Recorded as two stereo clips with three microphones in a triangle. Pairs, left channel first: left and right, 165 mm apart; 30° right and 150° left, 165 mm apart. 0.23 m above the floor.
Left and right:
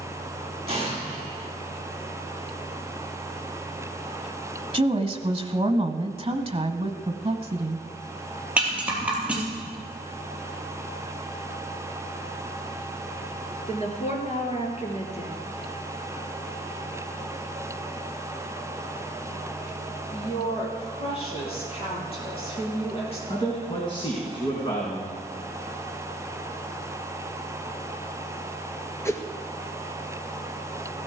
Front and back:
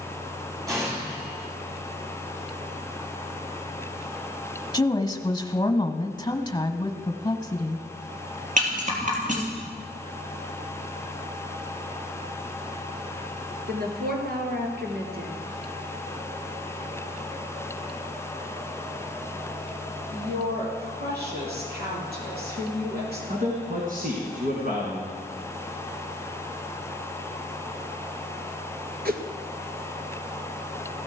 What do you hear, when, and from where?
0.7 s an explosion: 140° right, 6.5 m
4.7 s a woman speaking: 75° right, 1.2 m
8.6 s a rattle: 170° right, 4 m
13.7 s a woman speaking: 135° left, 3.5 m
20.1 s a woman speaking: 140° left, 7 m
23.3 s a man speaking: 140° left, 3 m
29.1 s a whoosh: 160° left, 1.6 m